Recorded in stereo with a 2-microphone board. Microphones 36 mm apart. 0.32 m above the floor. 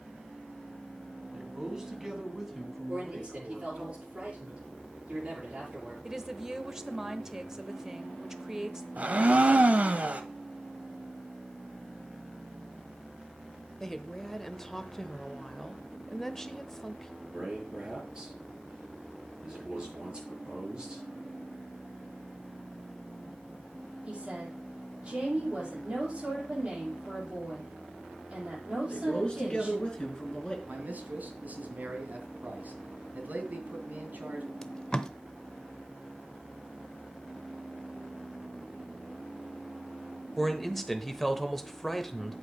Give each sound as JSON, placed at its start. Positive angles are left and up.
{"t": 1.3, "sound": "a man speaking", "side_deg": -20, "distance_m": 2.5}
{"t": 2.9, "sound": "a man speaking", "side_deg": -35, "distance_m": 8.0}
{"t": 6.0, "sound": "a woman speaking", "side_deg": -20, "distance_m": 0.9}
{"t": 9.0, "sound": "a blender", "side_deg": -50, "distance_m": 1.0}
{"t": 13.8, "sound": "a woman speaking", "side_deg": 10, "distance_m": 0.9}
{"t": 17.2, "sound": "a man speaking", "side_deg": -30, "distance_m": 6.0}
{"t": 24.1, "sound": "a woman speaking", "side_deg": -35, "distance_m": 8.0}
{"t": 28.9, "sound": "a man speaking", "side_deg": 25, "distance_m": 3.5}
{"t": 30.7, "sound": "a man speaking", "side_deg": -60, "distance_m": 2.0}
{"t": 34.6, "sound": "tape being pulled", "side_deg": 20, "distance_m": 0.8}
{"t": 40.4, "sound": "a man speaking", "side_deg": 5, "distance_m": 0.9}